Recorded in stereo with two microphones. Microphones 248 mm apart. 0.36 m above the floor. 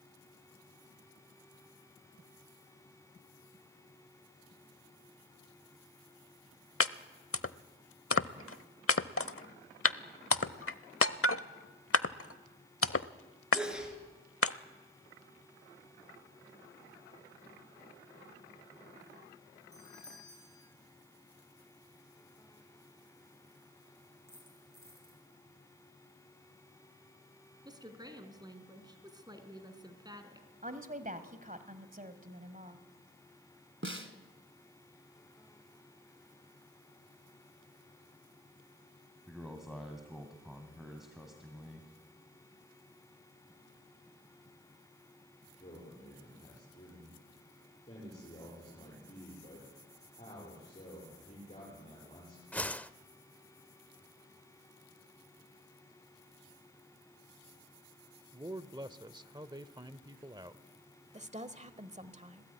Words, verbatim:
Mister Graham's language was slightly less emphatic. On his way back, he caught unobserved in the mall. The girl's eyes dwelt upon hers trustingly. Still a major master. Fantasy almost might be, but how or so have he gotten that last? Lord bless us, how they find people out. This does happen sometime.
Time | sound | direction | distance
6.8 | chopping | 60° left (ahead or behind) | 0.7 m
13.5 | a sneeze | 5° right (ahead or behind) | 6 m
19.7 | a doorbell | 40° right (ahead or behind) | 7.5 m
24.3 | a dropped coin | 60° right (ahead or behind) | 5.5 m
27.6 | a woman speaking | 15° right (ahead or behind) | 3 m
30.6 | a woman speaking | 35° right (ahead or behind) | 2 m
33.8 | a snare drum | 55° right (ahead or behind) | 1.7 m
39.3 | a man speaking | centre (ahead or behind) | 2 m
45.6 | a man speaking | 30° left (ahead or behind) | 10 m
52.5 | a whoosh | 5° left (ahead or behind) | 0.6 m
58.3 | a man speaking | 15° right (ahead or behind) | 0.9 m
61.1 | a woman speaking | 25° right (ahead or behind) | 1.2 m